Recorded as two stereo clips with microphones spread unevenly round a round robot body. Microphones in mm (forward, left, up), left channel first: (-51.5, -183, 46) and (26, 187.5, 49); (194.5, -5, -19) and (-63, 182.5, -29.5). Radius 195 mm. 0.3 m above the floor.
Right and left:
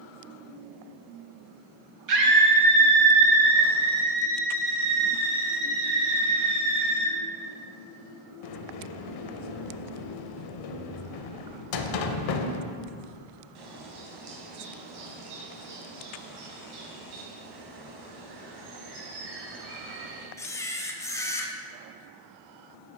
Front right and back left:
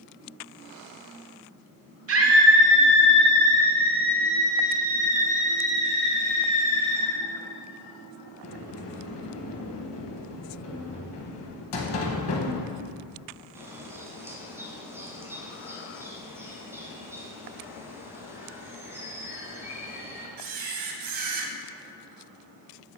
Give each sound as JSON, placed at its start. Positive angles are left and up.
{"t": 2.1, "sound": "a scream", "azimuth_deg": 110, "distance_m": 1.9}
{"t": 8.4, "sound": "a sliding door", "azimuth_deg": -85, "distance_m": 0.7}
{"t": 13.6, "sound": "a bird", "azimuth_deg": 60, "distance_m": 2.0}
{"t": 20.4, "sound": "a camera shutter", "azimuth_deg": 175, "distance_m": 0.6}